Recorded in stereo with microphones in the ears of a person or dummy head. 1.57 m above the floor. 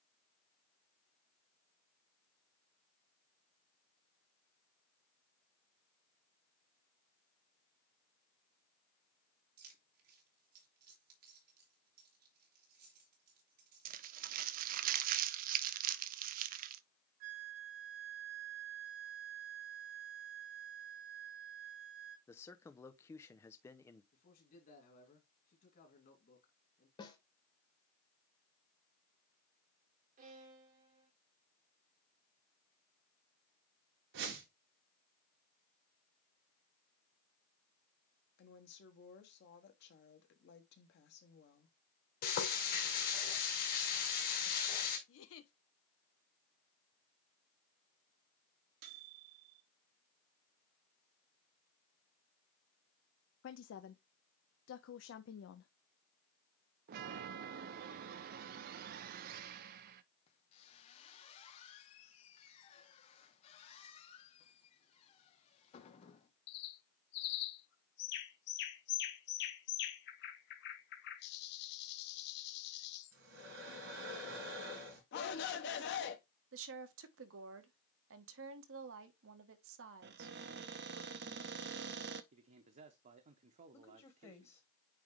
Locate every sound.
9.6 s keys jangling: 55° right (ahead or behind), 3 m
13.8 s crumpling: 50° right (ahead or behind), 0.6 m
17.2 s a flute: 55° right (ahead or behind), 1.0 m
22.3 s a man speaking: 20° left (ahead or behind), 0.7 m
24.1 s a man speaking: 45° left (ahead or behind), 2.5 m
27.0 s a snare drum: 30° left (ahead or behind), 2.0 m
30.2 s a violin: 45° right (ahead or behind), 2.0 m
34.1 s a whoosh: 60° right (ahead or behind), 1.4 m
38.4 s a woman speaking: 60° left (ahead or behind), 1.4 m
42.2 s frying: 55° left (ahead or behind), 2.5 m
45.1 s a giggle: 75° left (ahead or behind), 0.8 m
48.8 s a microwave: 55° right (ahead or behind), 3 m
53.4 s a woman speaking: 70° left (ahead or behind), 0.6 m
56.9 s a chime: 50° right (ahead or behind), 0.6 m
60.3 s a squeak: 40° left (ahead or behind), 1.1 m
66.5 s a bird: 65° left (ahead or behind), 1.0 m
73.1 s breathing: 65° right (ahead or behind), 4.5 m
75.1 s a shout: 60° left (ahead or behind), 1.3 m
76.5 s a woman speaking: 75° right (ahead or behind), 1.2 m
80.0 s a cupboard door: 60° right (ahead or behind), 0.6 m
82.3 s a man speaking: 45° right (ahead or behind), 0.8 m
83.7 s a woman speaking: 30° left (ahead or behind), 1.4 m